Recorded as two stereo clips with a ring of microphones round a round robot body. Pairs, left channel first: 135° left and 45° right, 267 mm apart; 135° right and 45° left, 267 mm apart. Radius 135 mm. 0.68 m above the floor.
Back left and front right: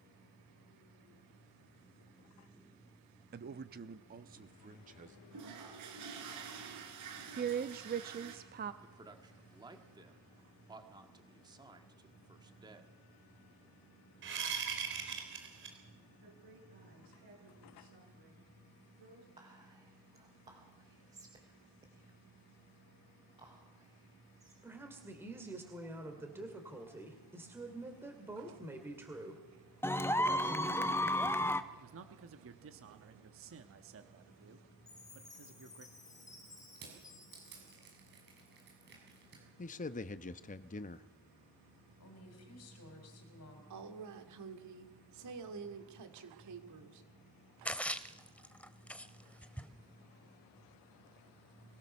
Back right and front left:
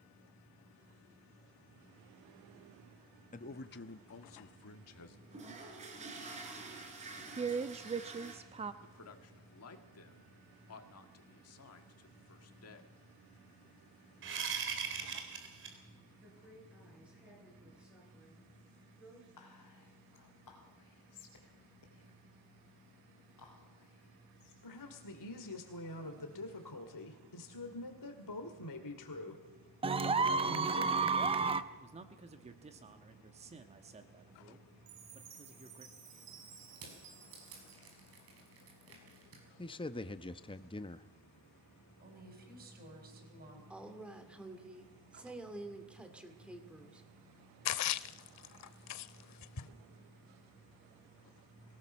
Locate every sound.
3.3 s a man speaking: 85° right, 0.7 m; by 5.2 s 105° right, 1.4 m
5.3 s a toilet flushing: 20° right, 3.5 m
7.4 s a woman speaking: 10° right, 0.6 m
8.8 s a man speaking: 115° right, 1.8 m
14.2 s a whoosh: straight ahead, 3.5 m
16.2 s a woman speaking: 40° right, 9.5 m
19.4 s whispering: 115° right, 3.5 m
24.6 s a woman speaking: 125° right, 2 m
29.8 s a clap: 70° left, 0.8 m
31.7 s a man speaking: 15° right, 1.1 m
34.9 s a chime: 55° left, 6 m
36.8 s crushing: 5° left, 6 m
39.6 s a man speaking: 170° left, 0.6 m
42.0 s a woman speaking: 100° left, 4.5 m
43.7 s a woman speaking: 40° right, 2.5 m
47.6 s a splash: 140° right, 0.6 m